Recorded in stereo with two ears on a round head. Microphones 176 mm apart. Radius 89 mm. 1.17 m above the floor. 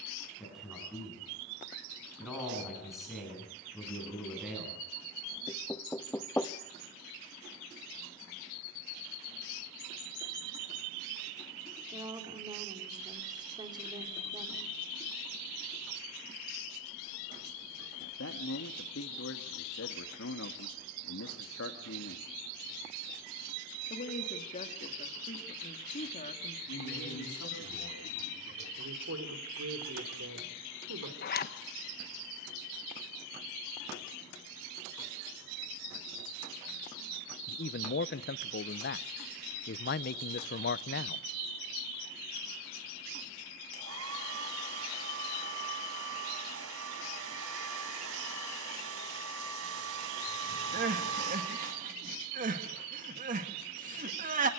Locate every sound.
0.4 s a man speaking: centre (ahead or behind), 8.5 m
5.5 s knocking: 10° left (ahead or behind), 0.6 m
11.9 s a woman speaking: 25° right (ahead or behind), 4 m
18.0 s a man speaking: 80° left, 1.6 m
23.9 s a woman speaking: 40° left (ahead or behind), 2.5 m
26.7 s a man speaking: 65° left (ahead or behind), 9 m
28.8 s a woman speaking: 85° right, 3.5 m
31.2 s a zipper: 50° left (ahead or behind), 1.2 m
37.5 s a man speaking: 50° left (ahead or behind), 0.6 m
43.7 s a hair dryer: 85° right, 5 m
50.7 s crying: 45° right (ahead or behind), 1.8 m